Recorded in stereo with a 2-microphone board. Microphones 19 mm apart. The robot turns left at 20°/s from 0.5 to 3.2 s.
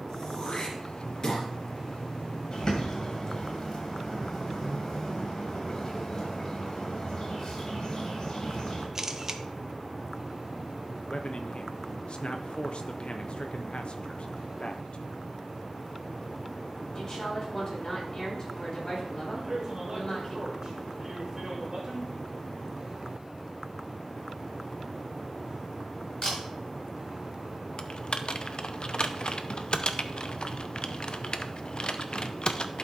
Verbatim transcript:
Weapon in hand. Snap forced the panic-stricken passengers back to them. Did Charlotte want a knight-errant or a devoted lover? There's an electric torch. Do you feel the button?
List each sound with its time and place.
0.1 s throat clearing: 55° left (ahead or behind), 3 m; by 1.5 s 40° left (ahead or behind), 3 m
2.5 s a bird: 50° left (ahead or behind), 2.5 m; by 8.8 s 35° left (ahead or behind), 2.5 m
8.9 s a camera shutter: 30° right (ahead or behind), 0.6 m
11.1 s a man speaking: 65° left (ahead or behind), 0.6 m
16.9 s a woman speaking: 35° left (ahead or behind), 5 m
19.4 s a man speaking: 30° right (ahead or behind), 2.5 m
26.2 s a camera shutter: 40° left (ahead or behind), 5 m
27.8 s typing on a keyboard: 50° left (ahead or behind), 0.5 m